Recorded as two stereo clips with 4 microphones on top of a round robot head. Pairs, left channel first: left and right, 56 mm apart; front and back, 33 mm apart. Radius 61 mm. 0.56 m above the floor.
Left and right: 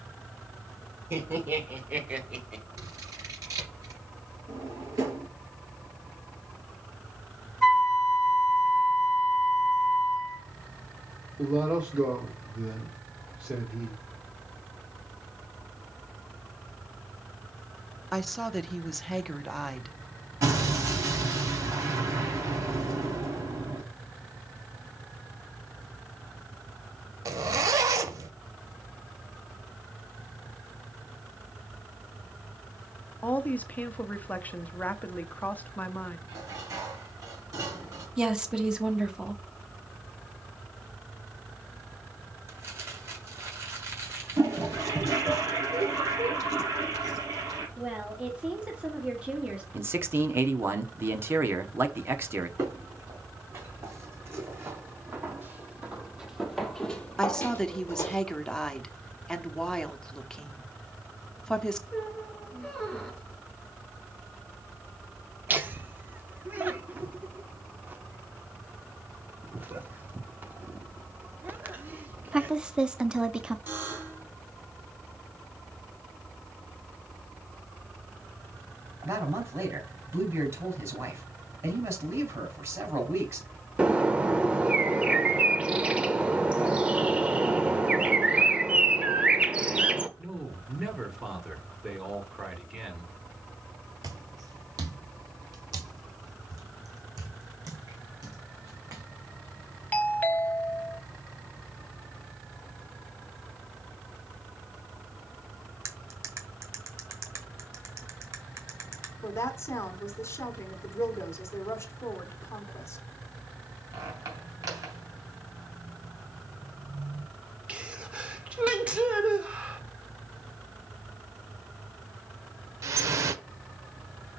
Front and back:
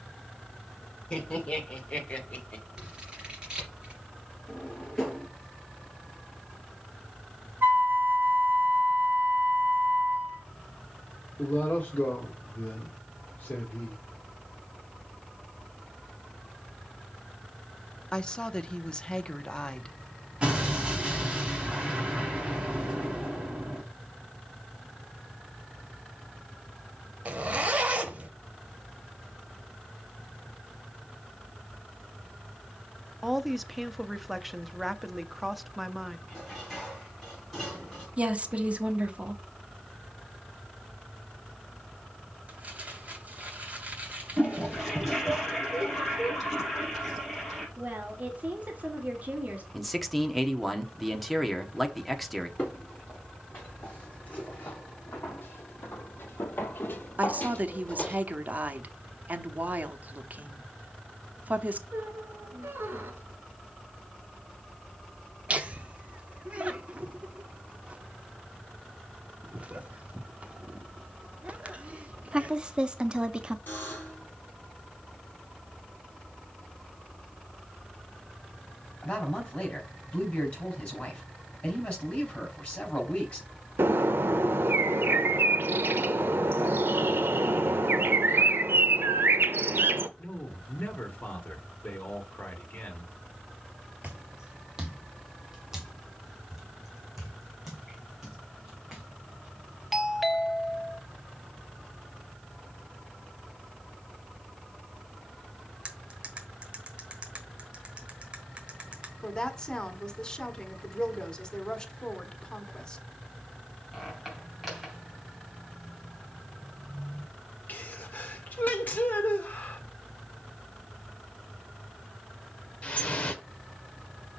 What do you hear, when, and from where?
1.1 s laughter: 55° right, 2.5 m; by 2.6 s 15° right, 1.8 m
2.8 s scissors: 110° right, 3 m
4.5 s a drawer: 80° right, 3.5 m
7.6 s a flute: straight behind, 2 m
11.4 s a man speaking: 45° right, 1.7 m
18.1 s a woman speaking: 5° left, 0.7 m
20.4 s an explosion: 115° right, 3 m
27.2 s a zipper: 120° right, 0.7 m
33.2 s a woman speaking: 95° left, 0.8 m
36.3 s dishes clattering: 80° right, 4 m
38.2 s a woman speaking: 160° right, 1.3 m
42.5 s crumpling: 130° right, 3 m
44.4 s a toilet flushing: 85° right, 3 m
47.8 s a woman speaking: 155° right, 2.0 m
49.7 s a man speaking: 90° right, 1.2 m
52.6 s footsteps: 60° right, 3 m; by 58.2 s 55° left, 1.5 m
57.2 s a woman speaking: 170° left, 1.0 m
61.9 s a squeak: 175° left, 1.6 m
65.5 s laughter: 135° right, 1.1 m
72.3 s a woman speaking: 150° right, 0.7 m
73.7 s a buzzer: 40° right, 2.5 m
79.0 s a man speaking: 60° right, 4 m
83.8 s a bird: 160° right, 0.5 m
90.2 s a man speaking: 20° right, 1.6 m
94.0 s footsteps: 115° right, 0.7 m; by 99.8 s 95° right, 3.5 m
99.9 s a doorbell: 100° left, 1.1 m
105.8 s cutlery clinking: 125° right, 1.3 m
109.2 s a woman speaking: 65° left, 1.5 m
113.9 s a squeak: 90° right, 3 m
117.7 s a sneeze: 25° right, 1.5 m
122.8 s dripping: 60° right, 0.7 m